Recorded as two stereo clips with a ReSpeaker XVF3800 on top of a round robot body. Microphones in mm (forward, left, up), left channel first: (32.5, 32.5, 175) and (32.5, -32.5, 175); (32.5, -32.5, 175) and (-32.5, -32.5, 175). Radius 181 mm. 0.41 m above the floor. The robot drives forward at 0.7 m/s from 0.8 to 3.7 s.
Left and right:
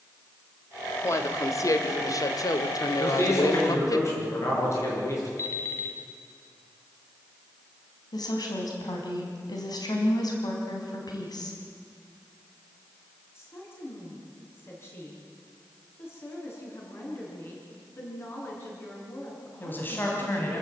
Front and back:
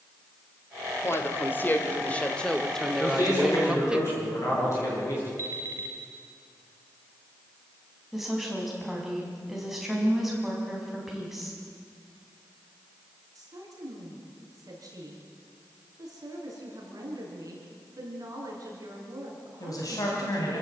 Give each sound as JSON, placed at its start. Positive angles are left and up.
{"t": 1.0, "sound": "a woman speaking", "azimuth_deg": 50, "distance_m": 2.5}
{"t": 3.0, "sound": "a man speaking", "azimuth_deg": 45, "distance_m": 9.0}
{"t": 5.4, "sound": "an alarm clock", "azimuth_deg": 135, "distance_m": 1.7}
{"t": 8.1, "sound": "a woman speaking", "azimuth_deg": 95, "distance_m": 4.0}
{"t": 13.3, "sound": "a woman speaking", "azimuth_deg": 145, "distance_m": 5.5}
{"t": 19.6, "sound": "a man speaking", "azimuth_deg": 30, "distance_m": 4.0}